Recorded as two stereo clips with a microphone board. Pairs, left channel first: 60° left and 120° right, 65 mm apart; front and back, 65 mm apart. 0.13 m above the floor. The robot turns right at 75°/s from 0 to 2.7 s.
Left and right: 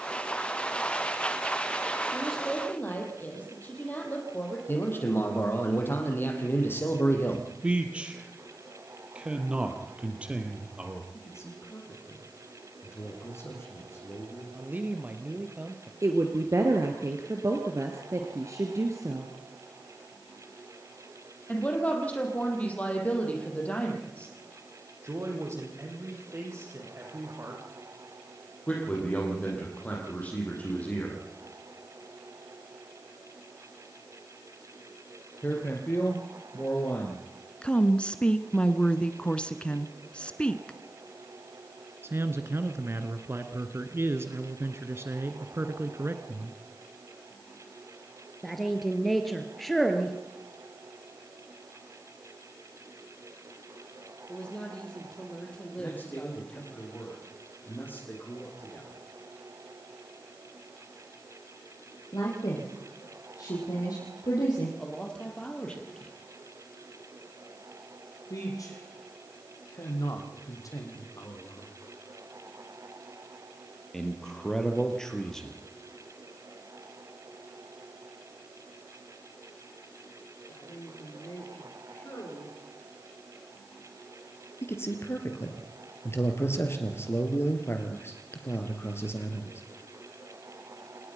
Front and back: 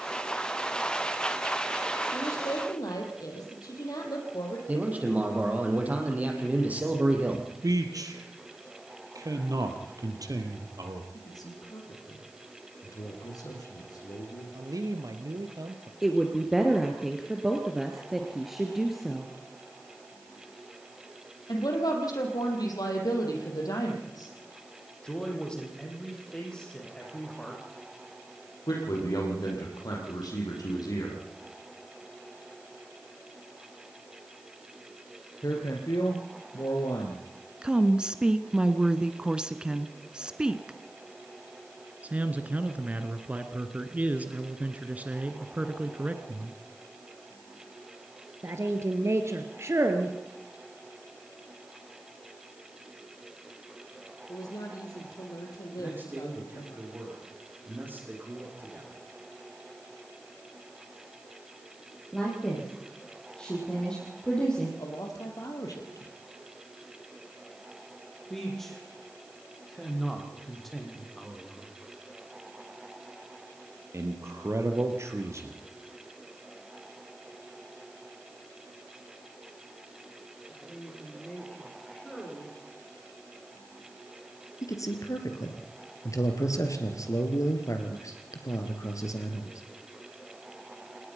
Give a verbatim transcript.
They lunched in Marlborough and went on in the afternoon to Silbury Hill. Each cannot contain our. You see perfectly. The direct receptionist waited. I'm leaving my newly found friend. It would be better, I think, for both of us that he should do so. And what about Mister Hornby's liability for the diamonds? Joy was in every face and every heart. Quickly, the young inventor clamped the receiver to his ear. Herr Penfield, more wine. Come, speak, my worthy Corsican. Speak. Sam's account of the matter, replied Parker, is, I will venture to say, a perfectly correct one. That ain't in nature, surely. It was not easy to learn to live. Next day they kept their word, and thus they grew up together. Like this. She finished producing a lost half hour shift. Each cannot contain our love. Incredible treason. He could see perfectly until a procession of slow-wheeling fireworks defiled across his eyeballs.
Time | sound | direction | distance
2.1 | a woman speaking | 40° right | 5 m
4.7 | a man speaking | 115° left | 4.5 m
7.6 | a man speaking | 170° left | 3 m
11.1 | a man speaking | 15° left | 6.5 m
14.5 | a man speaking | straight behind | 2.5 m
16.0 | a woman speaking | 95° right | 1.9 m
21.5 | a woman speaking | 5° right | 5 m
25.0 | a man speaking | 75° right | 5.5 m
28.7 | a man speaking | 5° right | 5.5 m
35.4 | a man speaking | 5° left | 2 m
37.6 | a woman speaking | 115° left | 1.2 m
42.0 | a man speaking | 125° right | 1.6 m
48.4 | a woman speaking | 145° left | 1.8 m
54.3 | a woman speaking | 10° right | 4.5 m
55.8 | a man speaking | 120° left | 7 m
62.1 | a woman speaking | 75° left | 5.5 m
64.8 | a man speaking | 15° right | 4 m
68.3 | a man speaking | 85° left | 5 m
73.9 | a man speaking | 140° left | 3 m
80.5 | a woman speaking | 75° left | 9.5 m
84.6 | a man speaking | 20° left | 3 m